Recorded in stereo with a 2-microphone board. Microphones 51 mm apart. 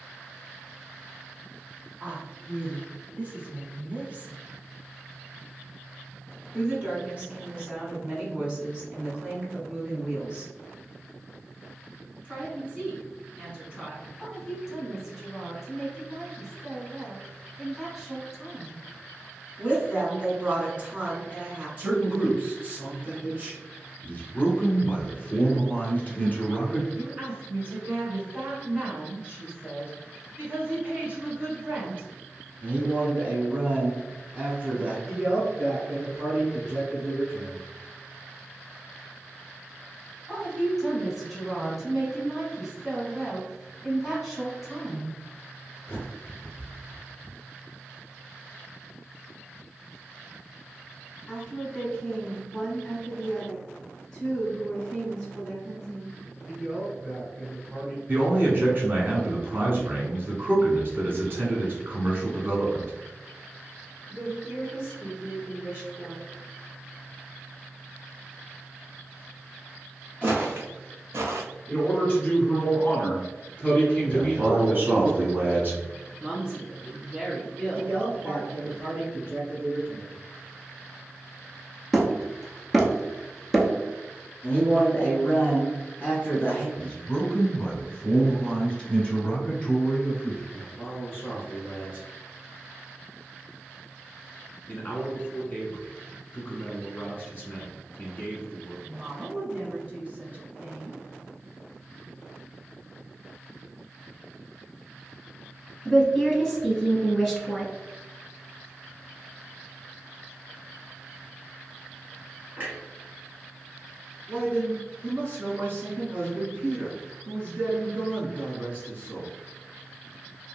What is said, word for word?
Ah, really? This is magnificent. Through the darkness came the sound of many voices and the clink of moving wheels. Try it and see, answered Trot. Oh, you've done this, Gerard, to make you like me so well in that short time. With them, they brought a ton and a half. Certain groups, some that which is broken by the formalized interrogative. You asked me to bear with that man, she said, because he paid you a good rent. And he wanted a run after that. He yelped back, and the party dejectedly returned. How have you done this, Gerard, to make him like you so well in that short time? Afterward there came, one after the other, two who were famous for their hunting. He yelped back, and the party. The only objection I have to the prize ring is the crookedness that has attended its commercial development. They feared his speaking and wished for it. In order to do her more honor, Tubby came to meet her. Follow softly, lads. Mumsy looking very ill. He yelped back, and the party dejectedly returned. And he wanted a run after the ha- is broken by the formalized interrogatory of the now follow softly, lads. An hour before daybreak, Cucamello aroused his men and gave the word. Mama would never do such a thing. They both feared his speaking and wished for it. Why, then, you must know my second husband, Peter, who is dead and gone, God rest his soul.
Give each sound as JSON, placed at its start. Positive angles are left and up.
{"t": 2.0, "sound": "a woman speaking", "side_deg": -25, "distance_m": 1.2}
{"t": 6.5, "sound": "a woman speaking", "side_deg": -20, "distance_m": 1.1}
{"t": 12.2, "sound": "a woman speaking", "side_deg": -20, "distance_m": 1.8}
{"t": 14.2, "sound": "a woman speaking", "side_deg": -5, "distance_m": 1.3}
{"t": 19.6, "sound": "a woman speaking", "side_deg": -25, "distance_m": 1.1}
{"t": 21.8, "sound": "a man speaking", "side_deg": -25, "distance_m": 1.5}
{"t": 24.0, "sound": "a man speaking", "side_deg": 35, "distance_m": 1.2}
{"t": 26.9, "sound": "a woman speaking", "side_deg": -25, "distance_m": 1.4}
{"t": 32.6, "sound": "a man speaking", "side_deg": -30, "distance_m": 1.2}
{"t": 35.1, "sound": "a man speaking", "side_deg": -15, "distance_m": 1.2}
{"t": 40.3, "sound": "a woman speaking", "side_deg": 0, "distance_m": 1.3}
{"t": 45.9, "sound": "a bird", "side_deg": 40, "distance_m": 1.0}
{"t": 51.3, "sound": "a woman speaking", "side_deg": 15, "distance_m": 1.2}
{"t": 56.5, "sound": "a man speaking", "side_deg": -20, "distance_m": 1.1}
{"t": 58.1, "sound": "a man speaking", "side_deg": -35, "distance_m": 1.2}
{"t": 64.1, "sound": "a woman speaking", "side_deg": -10, "distance_m": 1.7}
{"t": 70.2, "sound": "footsteps", "side_deg": -35, "distance_m": 1.7}
{"t": 71.7, "sound": "a man speaking", "side_deg": 20, "distance_m": 1.5}
{"t": 74.1, "sound": "a man speaking", "side_deg": -35, "distance_m": 1.8}
{"t": 76.2, "sound": "a woman speaking", "side_deg": -15, "distance_m": 1.9}
{"t": 77.8, "sound": "a man speaking", "side_deg": -35, "distance_m": 1.5}
{"t": 81.9, "sound": "hammering", "side_deg": 5, "distance_m": 0.7}
{"t": 84.4, "sound": "a man speaking", "side_deg": 40, "distance_m": 1.3}
{"t": 86.8, "sound": "a man speaking", "side_deg": 20, "distance_m": 1.1}
{"t": 90.5, "sound": "a man speaking", "side_deg": 30, "distance_m": 1.6}
{"t": 94.7, "sound": "a man speaking", "side_deg": 35, "distance_m": 1.3}
{"t": 98.8, "sound": "a woman speaking", "side_deg": -25, "distance_m": 1.2}
{"t": 105.8, "sound": "a woman speaking", "side_deg": 5, "distance_m": 1.1}
{"t": 112.6, "sound": "a clunk", "side_deg": -35, "distance_m": 1.4}
{"t": 114.3, "sound": "a man speaking", "side_deg": -40, "distance_m": 1.9}